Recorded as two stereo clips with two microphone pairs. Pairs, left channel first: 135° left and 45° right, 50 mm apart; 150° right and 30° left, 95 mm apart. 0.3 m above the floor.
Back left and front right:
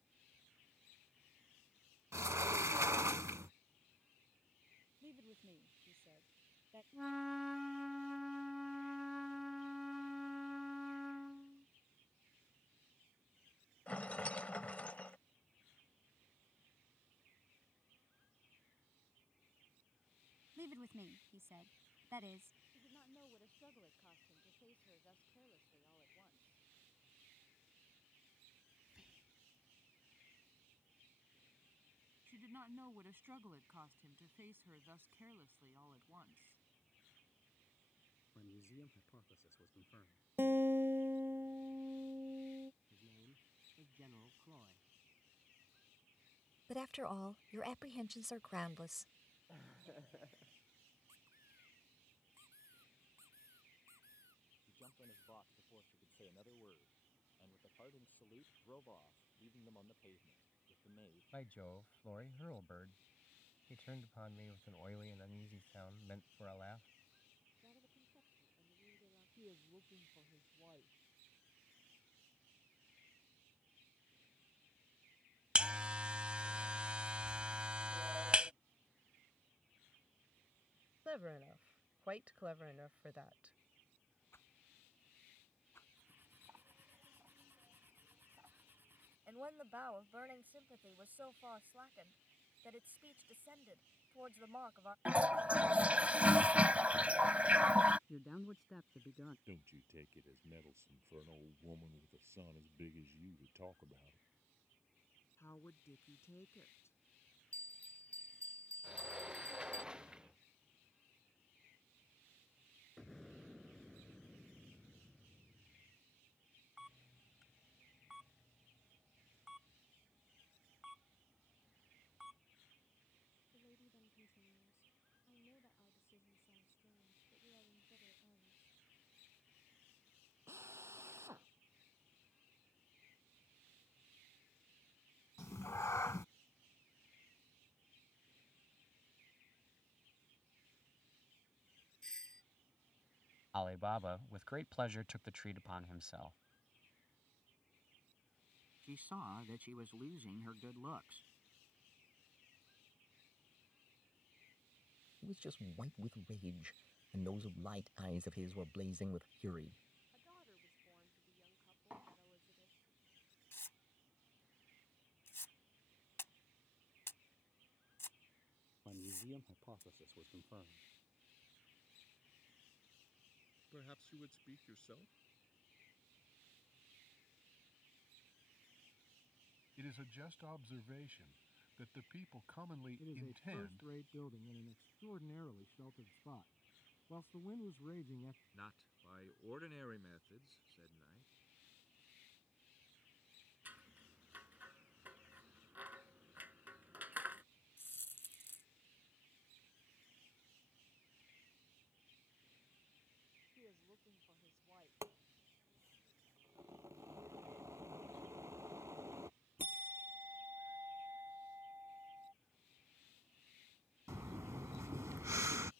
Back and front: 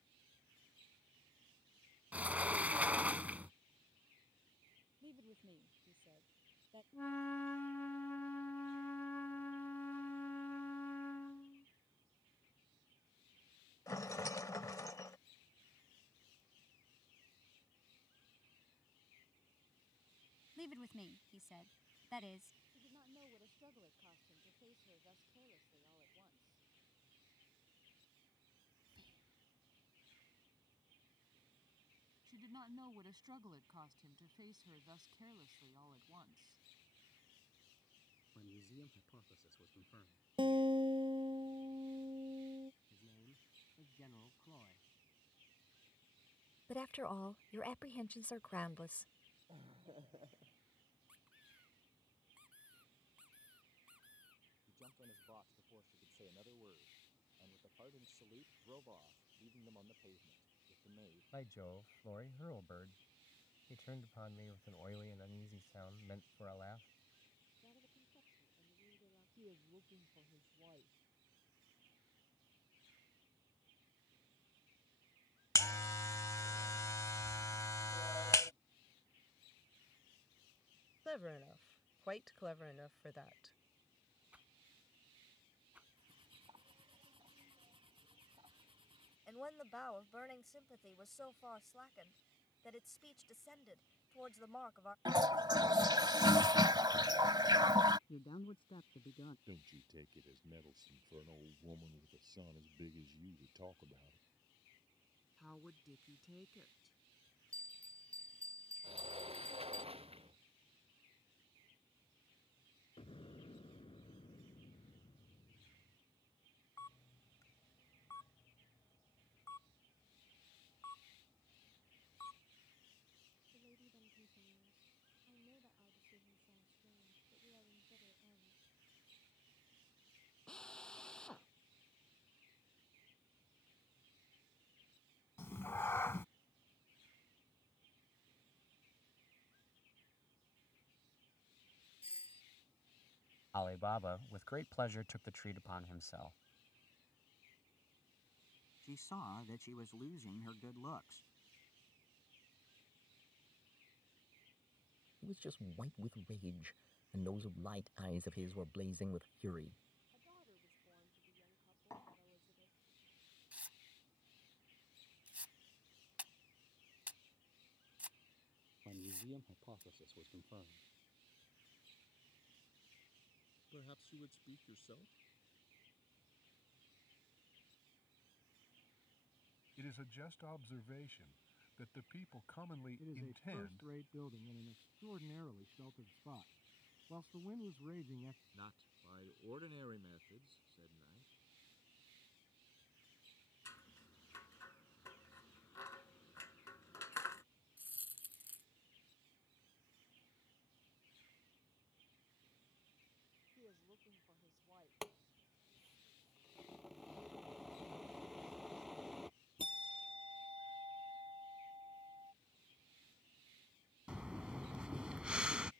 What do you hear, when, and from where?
2.1 s a sliding door: 45° right
5.0 s a woman speaking: 5° right
6.9 s a flute: 125° right
13.9 s a rattle: 175° left
20.6 s a woman speaking: 60° right
22.7 s a woman speaking: 75° left
28.9 s whispering: 25° left
32.3 s a woman speaking: 10° right
38.4 s a man speaking: 150° left
40.4 s a guitar: straight ahead
42.9 s a man speaking: 85° right
46.7 s a woman speaking: 115° right
49.5 s laughter: 40° left
51.1 s a squeak: 50° right
54.7 s a man speaking: 85° left
61.3 s a man speaking: 175° left
67.6 s a woman speaking: 105° right
69.4 s a woman speaking: 15° left
75.5 s a buzzer: 105° right
81.0 s a woman speaking: 60° right
84.3 s a whoosh: 105° left
86.0 s cutlery clinking: straight ahead
89.3 s a woman speaking: 65° right
95.0 s a toilet flushing: 10° left
98.1 s a man speaking: 135° right
99.5 s a man speaking: 15° right
105.4 s a woman speaking: 115° left
107.5 s a bell: 30° right
108.8 s a sliding door: 30° left
113.0 s an explosion: 140° right
116.8 s a camera shutter: 125° right
123.5 s a woman speaking: 105° left
130.5 s a drill: 70° right
135.4 s a cat meowing: 145° left
142.0 s a doorbell: 145° right
143.5 s a man speaking: 110° right
148.8 s a man speaking: 100° right
155.2 s a man speaking: 25° right
160.1 s a woman speaking: 30° left
161.9 s a clink: 100° right
163.5 s tearing paper: 105° left
168.8 s a man speaking: 5° right
173.7 s a man speaking: 155° right
179.8 s a man speaking: 90° right
183.0 s a man speaking: 100° left
188.5 s a man speaking: 45° left
193.7 s scissors: 95° right
197.8 s a dropped coin: 100° left
203.6 s a woman speaking: 25° right
205.0 s boiling: 60° right
209.6 s a bell: straight ahead
214.1 s breathing: 50° right